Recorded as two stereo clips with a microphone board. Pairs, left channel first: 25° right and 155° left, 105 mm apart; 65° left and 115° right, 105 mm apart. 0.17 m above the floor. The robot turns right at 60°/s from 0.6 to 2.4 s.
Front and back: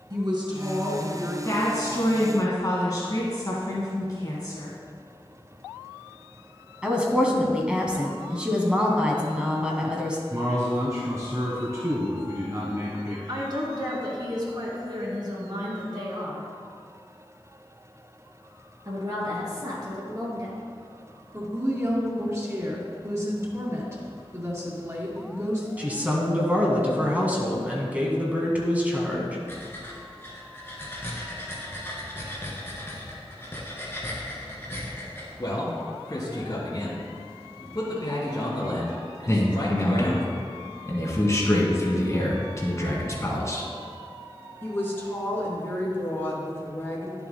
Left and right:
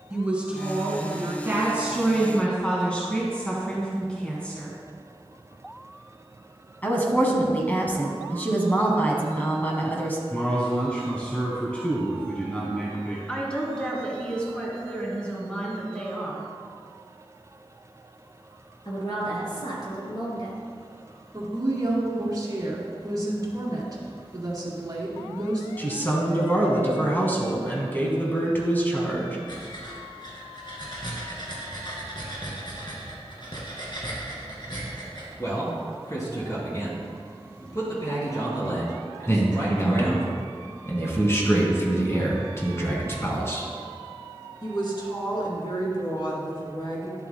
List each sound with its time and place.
0.1 s a woman speaking: 175° left, 1.8 m; by 1.3 s 140° right, 1.8 m
1.4 s a woman speaking: 65° right, 1.6 m; by 4.7 s 5° right, 1.6 m
6.8 s a woman speaking: 95° left, 1.1 m
10.3 s a man speaking: 135° left, 1.2 m
13.3 s a woman speaking: 145° left, 1.8 m
18.9 s a woman speaking: 110° left, 2.5 m
21.3 s a woman speaking: 150° right, 1.9 m
25.8 s a man speaking: 105° left, 1.3 m
29.5 s breathing: 40° left, 1.9 m
35.4 s a man speaking: 20° left, 2.5 m
39.3 s a man speaking: 20° left, 1.7 m
44.6 s a woman speaking: 40° left, 2.5 m